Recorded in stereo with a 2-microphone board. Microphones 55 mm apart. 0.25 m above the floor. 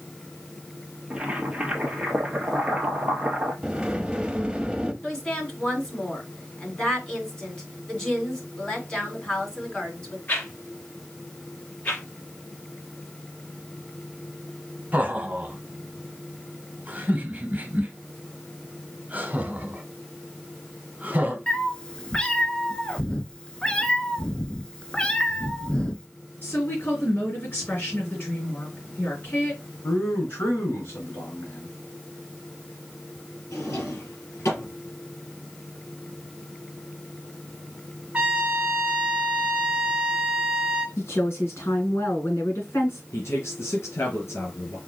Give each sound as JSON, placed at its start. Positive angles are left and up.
{"t": 1.1, "sound": "boiling", "side_deg": -20, "distance_m": 1.0}
{"t": 3.6, "sound": "a sliding door", "side_deg": -15, "distance_m": 0.6}
{"t": 5.0, "sound": "a woman speaking", "side_deg": 15, "distance_m": 2.0}
{"t": 10.3, "sound": "a whoosh", "side_deg": 35, "distance_m": 2.5}
{"t": 14.9, "sound": "laughter", "side_deg": -35, "distance_m": 1.3}
{"t": 21.5, "sound": "a cat meowing", "side_deg": 15, "distance_m": 0.6}
{"t": 26.4, "sound": "a woman speaking", "side_deg": 35, "distance_m": 4.0}
{"t": 29.8, "sound": "a man speaking", "side_deg": 50, "distance_m": 3.0}
{"t": 33.5, "sound": "a drawer", "side_deg": 65, "distance_m": 3.0}
{"t": 38.1, "sound": "a trumpet", "side_deg": -25, "distance_m": 1.0}
{"t": 41.0, "sound": "a woman speaking", "side_deg": 55, "distance_m": 3.5}
{"t": 43.1, "sound": "a man speaking", "side_deg": 60, "distance_m": 2.0}